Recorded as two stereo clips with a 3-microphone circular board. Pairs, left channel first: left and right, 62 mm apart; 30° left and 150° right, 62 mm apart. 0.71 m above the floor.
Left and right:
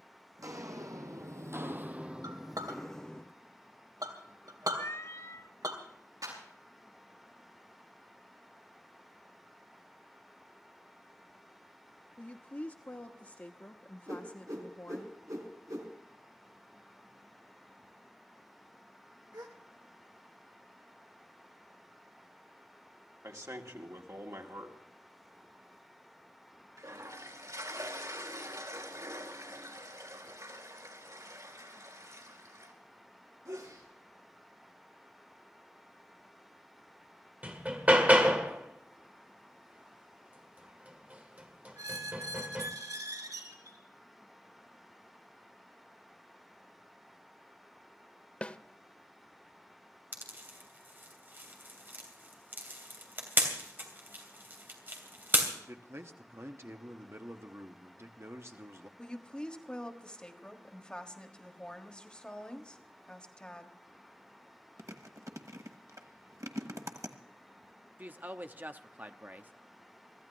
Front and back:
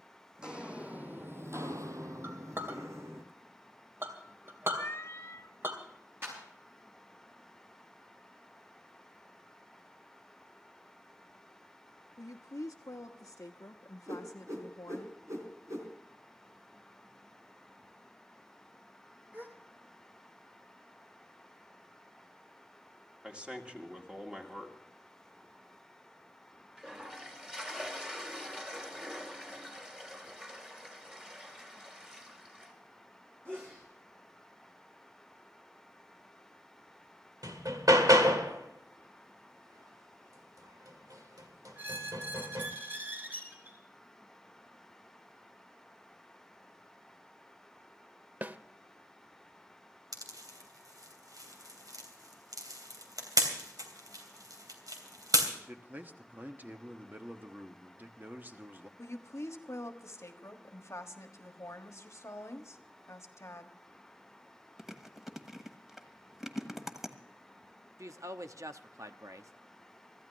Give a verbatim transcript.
Will you please coil up the stake rope and fasten it to the horn? I sanction with all my heart. She had placed the pine table in the middle of the room, and Dick noticed that it was locked. Will you please coil up the stake rope and fasten it to the horn, Mister Stallings? Asked Tad. She's always just, replied Grace.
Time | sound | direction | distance
0.4 | footsteps | 75° right | 1.9 m
2.2 | a clink | 100° right | 2.5 m
4.7 | a cat meowing | 65° left | 1.1 m
6.2 | a clap | 100° right | 7.5 m
12.2 | a woman speaking | 50° left | 0.9 m
14.1 | a whoosh | 115° right | 3 m
19.3 | a gasp | 95° right | 2 m
23.2 | a man speaking | 80° right | 2 m
26.8 | a toilet flushing | 70° right | 3 m
33.5 | a sneeze | 95° right | 5.5 m
37.4 | hammering | 155° right | 1.8 m
41.8 | a squeak | 90° right | 4 m
48.4 | a snare drum | 160° left | 0.5 m
50.1 | a pop | 145° right | 3 m
55.6 | a man speaking | 105° right | 1.2 m
59.0 | a woman speaking | 20° left | 1.4 m
64.8 | chewing | 65° right | 1.2 m
68.0 | a woman speaking | 145° right | 0.8 m